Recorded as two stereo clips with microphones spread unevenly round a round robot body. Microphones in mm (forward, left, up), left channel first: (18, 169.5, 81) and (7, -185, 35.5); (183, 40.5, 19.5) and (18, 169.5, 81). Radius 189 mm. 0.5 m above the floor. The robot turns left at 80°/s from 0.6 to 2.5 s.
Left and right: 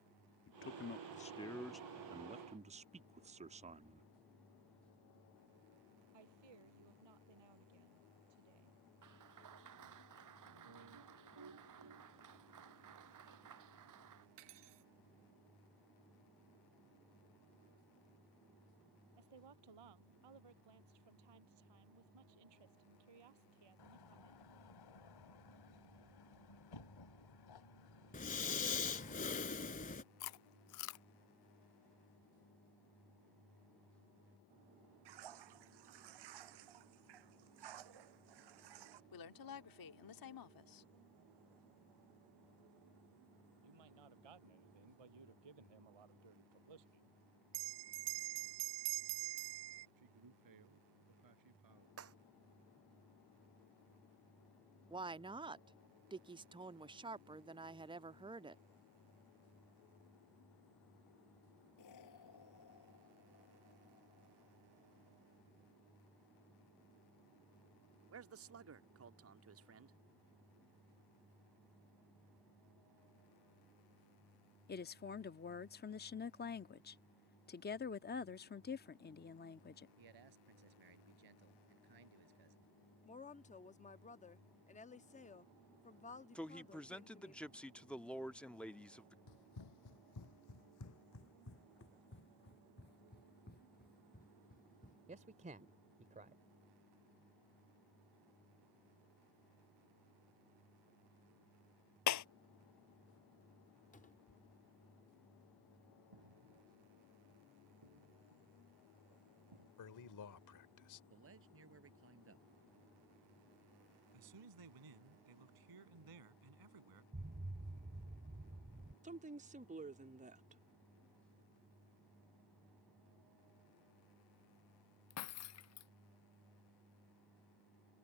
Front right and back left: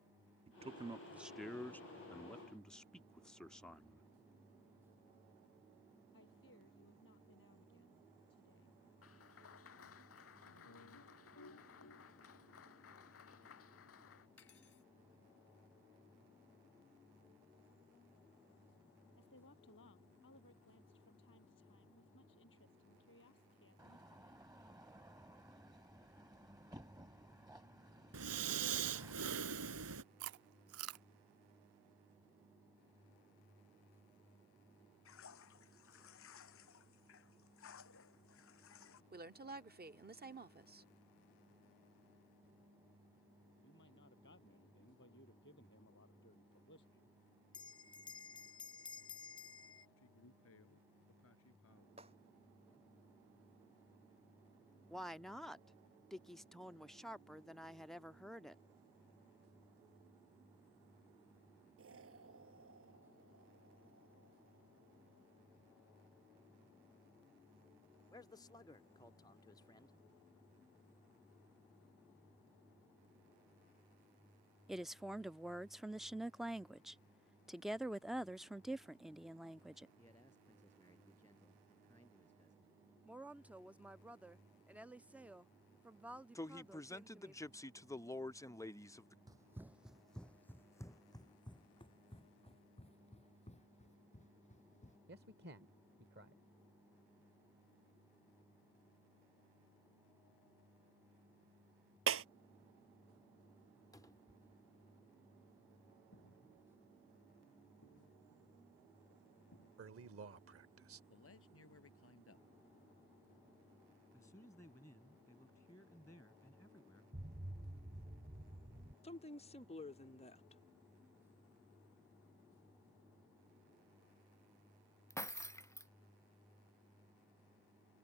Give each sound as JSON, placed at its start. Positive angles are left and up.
{"t": 0.5, "sound": "a man speaking", "azimuth_deg": 75}
{"t": 6.1, "sound": "a woman speaking", "azimuth_deg": -90}
{"t": 9.0, "sound": "a clap", "azimuth_deg": -55}
{"t": 14.4, "sound": "cutlery clinking", "azimuth_deg": -85}
{"t": 19.2, "sound": "a woman speaking", "azimuth_deg": -85}
{"t": 23.8, "sound": "a door slam", "azimuth_deg": 65}
{"t": 28.1, "sound": "breathing", "azimuth_deg": 155}
{"t": 30.2, "sound": "chewing", "azimuth_deg": 130}
{"t": 35.0, "sound": "a splash", "azimuth_deg": -75}
{"t": 39.1, "sound": "a woman speaking", "azimuth_deg": 95}
{"t": 43.6, "sound": "a man speaking", "azimuth_deg": -90}
{"t": 47.5, "sound": "a bell", "azimuth_deg": -85}
{"t": 50.0, "sound": "a man speaking", "azimuth_deg": -60}
{"t": 52.0, "sound": "breaking glass", "azimuth_deg": -145}
{"t": 54.9, "sound": "a woman speaking", "azimuth_deg": -70}
{"t": 61.8, "sound": "an explosion", "azimuth_deg": 130}
{"t": 68.1, "sound": "a man speaking", "azimuth_deg": -85}
{"t": 74.7, "sound": "a woman speaking", "azimuth_deg": 30}
{"t": 80.0, "sound": "a man speaking", "azimuth_deg": -120}
{"t": 83.0, "sound": "a woman speaking", "azimuth_deg": 30}
{"t": 86.3, "sound": "a man speaking", "azimuth_deg": -10}
{"t": 89.3, "sound": "running footsteps", "azimuth_deg": 80}
{"t": 95.1, "sound": "a man speaking", "azimuth_deg": -160}
{"t": 102.1, "sound": "breaking glass", "azimuth_deg": 135}
{"t": 103.9, "sound": "a cupboard door", "azimuth_deg": 20}
{"t": 106.1, "sound": "footsteps", "azimuth_deg": -75}
{"t": 109.8, "sound": "a man speaking", "azimuth_deg": 130}
{"t": 111.1, "sound": "a man speaking", "azimuth_deg": -35}
{"t": 114.1, "sound": "a man speaking", "azimuth_deg": -115}
{"t": 117.1, "sound": "an explosion", "azimuth_deg": -165}
{"t": 119.0, "sound": "a woman speaking", "azimuth_deg": -40}
{"t": 125.1, "sound": "breaking glass", "azimuth_deg": 40}